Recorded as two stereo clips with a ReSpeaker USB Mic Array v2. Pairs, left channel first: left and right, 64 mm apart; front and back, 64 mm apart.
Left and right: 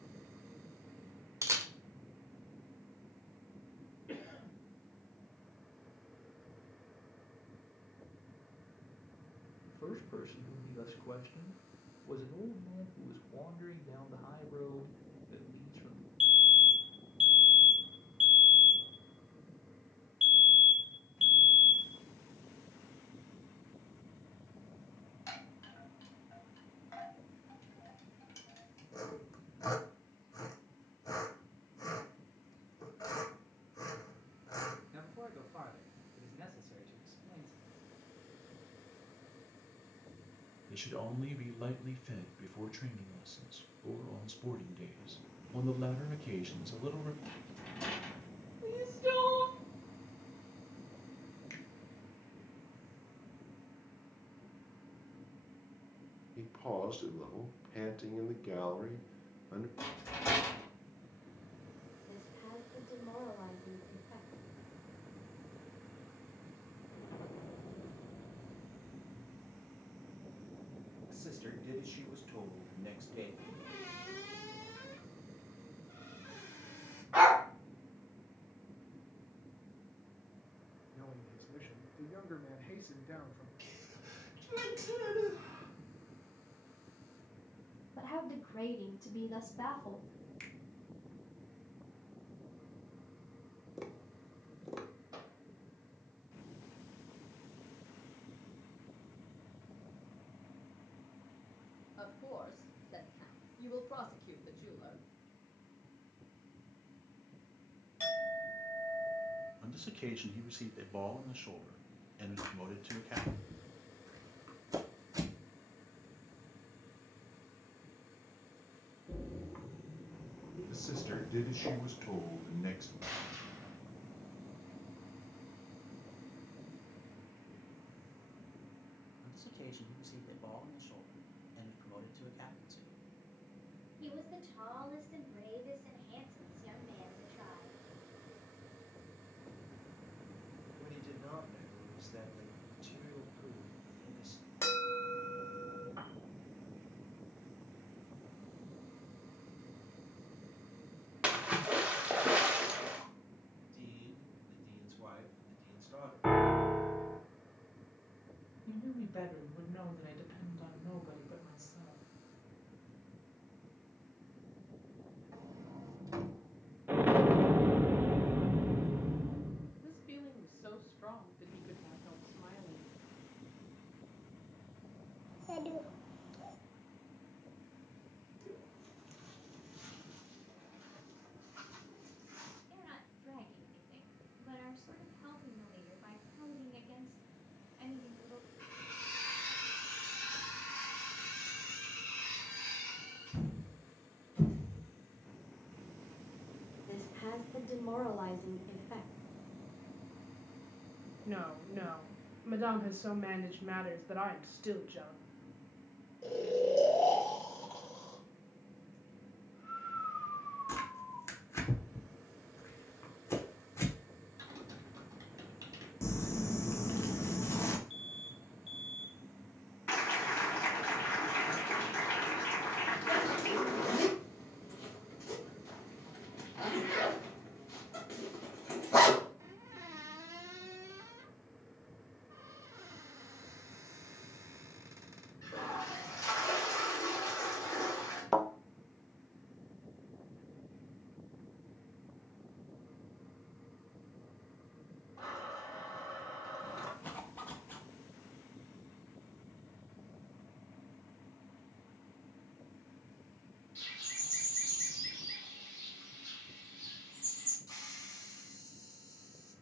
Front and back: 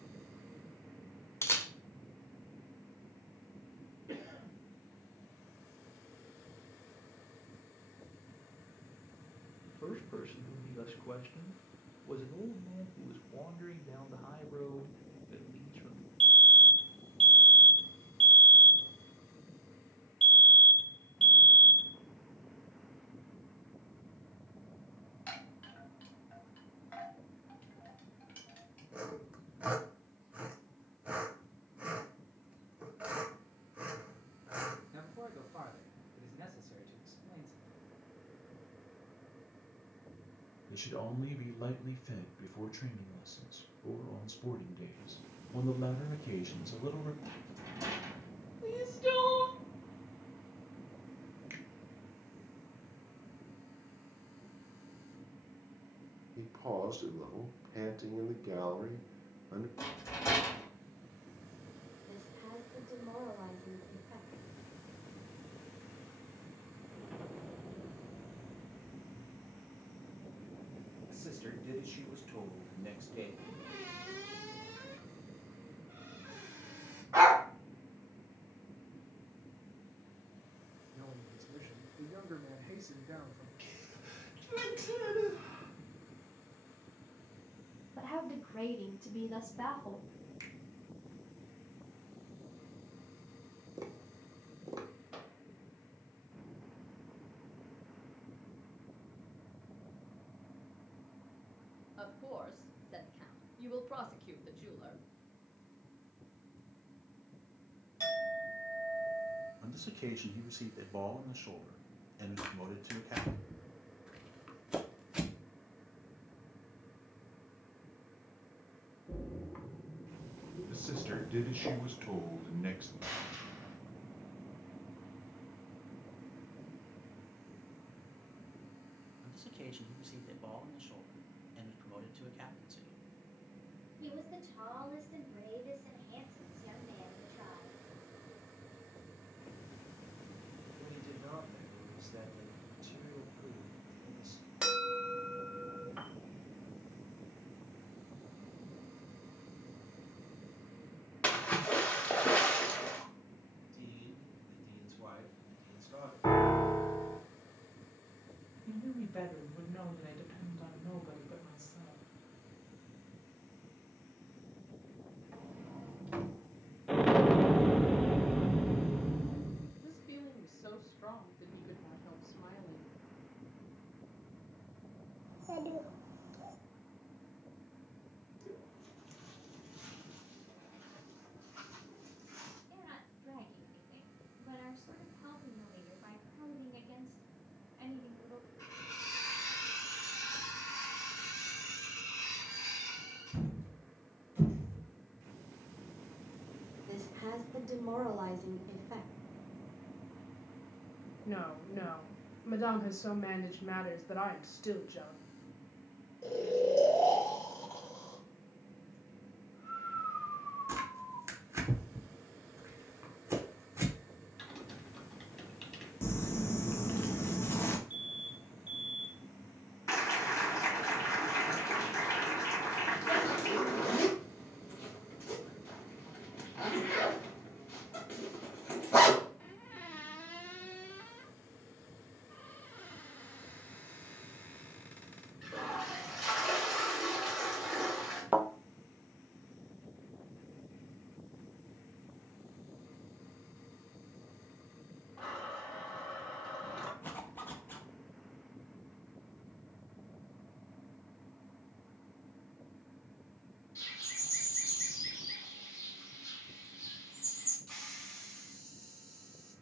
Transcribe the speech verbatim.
First person to leave us questions was an old man who was wandering down the high road that leads from Now before I go farther, it is necessary to explain something. They should only be lightly fed before training lessons or on sporting days. On the latter occasions, a little re- Please don't! He paused a little, panting in the gallery. Un- This has a demoralizing effect. The sister did as she was told next day. Knowing his mission, the younger man hastened down from... But how degrading to be thus baffled. Of course, said the Count, you will prosecute the jeweler. On this occasion, he received a ball on the shoulder and was promoted to a captain. The sister did as she was told and next... On this occasion, he received a ball on the shoulder and was promoted to a captaincy. He was the tallest and bravest and handsomest young man in the tribe. What he did not know was that the material proof of his... The dean and the dean's wife and the dean's daughter. He knew me better and would know that I depend on nobody but myself. This feeling was so strong that he could not help smiling. They're not dragging anything, but are sort of helping the leader by crowding against anything little. This has a demoralizing effect. No, no. Madame has so managed matters that I am still jealous.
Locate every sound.
1.4 s a camera shutter: 50° right, 0.7 m
4.1 s a cough: 160° left, 1.0 m
9.7 s a man speaking: 65° left, 0.9 m
16.2 s a fire alarm: 40° right, 0.7 m
25.3 s a chime: 60° left, 1.2 m
28.9 s sawing: 110° left, 0.9 m
34.9 s a man speaking: 155° right, 2.5 m
40.7 s a man speaking: 10° left, 1.0 m
47.2 s a rattle: 170° left, 1.4 m
48.6 s crying: 85° right, 1.1 m
51.5 s a finger snap: 125° left, 0.8 m
56.4 s a man speaking: 165° left, 0.9 m
59.8 s a rattle: 45° left, 2.5 m
62.1 s a woman speaking: 140° left, 1.0 m
66.9 s an explosion: 95° left, 0.6 m
71.1 s a man speaking: 130° right, 2 m
73.4 s a squeak: 135° left, 1.4 m
77.1 s a dog barking: 155° right, 2.5 m
80.9 s a man speaking: 155° left, 0.8 m
83.6 s a sneeze: 115° right, 2 m
88.0 s a woman speaking: 80° left, 1.1 m
90.4 s a finger snap: 170° left, 1.0 m
93.8 s tapping: 175° right, 0.8 m
95.1 s a microwave: 105° right, 1.6 m
102.0 s a woman speaking: 100° left, 0.8 m
108.0 s a clink: 35° left, 1.9 m
109.6 s a man speaking: 160° right, 0.9 m
112.4 s tearing paper: 100° right, 0.8 m
119.1 s a splash: 45° left, 0.9 m
120.7 s a man speaking: 115° left, 1.2 m
123.0 s a gunshot: 125° right, 2.5 m
129.2 s a man speaking: 105° left, 0.8 m
134.0 s a woman speaking: 150° right, 2.5 m
140.8 s a man speaking: 175° right, 1.4 m
144.6 s a bell: 110° left, 1.4 m
146.0 s a piano: 105° right, 0.7 m
151.2 s a splash: 45° right, 0.9 m
153.6 s a man speaking: 145° right, 1.6 m
156.2 s a piano: 5° left, 1.1 m
158.7 s a woman speaking: 70° left, 2 m
165.3 s a sliding door: 115° right, 0.6 m
166.9 s an explosion: 90° right, 0.5 m
169.8 s a woman speaking: 30° left, 0.8 m
175.3 s a child speaking: 175° left, 0.6 m
178.4 s footsteps: 35° left, 1.4 m; by 182.6 s 140° right, 2.5 m
182.7 s a woman speaking: 155° right, 2.5 m
188.6 s cutlery clinking: 30° left, 2.5 m
193.3 s a thud: 140° left, 1.6 m
196.9 s a woman speaking: 145° left, 0.9 m
201.2 s a woman speaking: 35° right, 0.8 m
206.2 s snoring: 45° left, 2 m
210.7 s tearing paper: 135° left, 0.9 m
214.4 s typing on a keyboard: 90° right, 1.3 m
216.0 s crumpling: 50° left, 0.6 m
217.9 s an alarm: 165° right, 1.1 m
219.9 s a clap: 40° left, 3 m
223.1 s a zipper: 55° left, 2 m
229.4 s a squeak: 60° right, 0.6 m
235.4 s a toilet flushing: 90° left, 1.7 m
238.3 s a thud: 165° left, 0.7 m
245.2 s a blender: 75° left, 2.5 m
247.0 s a zipper: 45° left, 0.8 m
253.8 s a bird: 40° left, 2.5 m
257.7 s a hiss: 80° left, 1.2 m